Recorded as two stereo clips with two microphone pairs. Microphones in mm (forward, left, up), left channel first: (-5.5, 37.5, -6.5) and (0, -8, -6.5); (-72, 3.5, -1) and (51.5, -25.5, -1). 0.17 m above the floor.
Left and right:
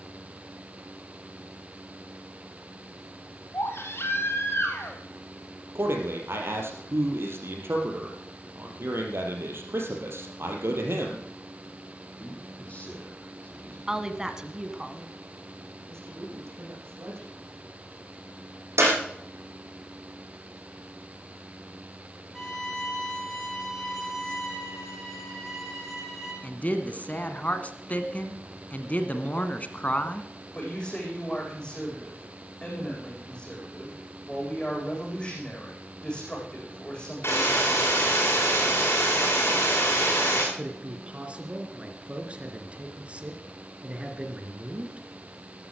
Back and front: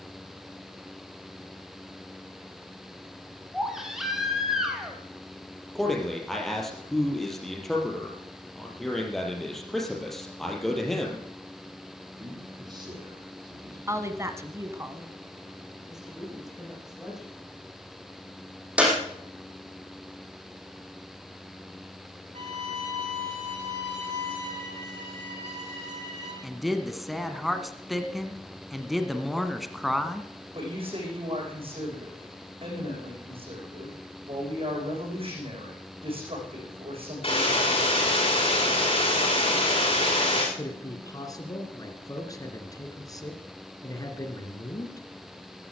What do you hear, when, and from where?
3.5 s a baby crying: 75° left, 2 m
5.8 s a man speaking: 105° right, 4 m
12.2 s a man speaking: 40° left, 7 m
13.9 s a woman speaking: 30° right, 1.2 m
15.9 s a woman speaking: 100° right, 7 m
18.8 s a clap: 95° right, 5 m
22.3 s a violin: 10° left, 7.5 m
26.4 s a man speaking: 75° left, 1.5 m
30.5 s a man speaking: 30° left, 9 m
37.2 s a hiss: 125° left, 7.5 m
40.5 s a man speaking: 140° right, 2.5 m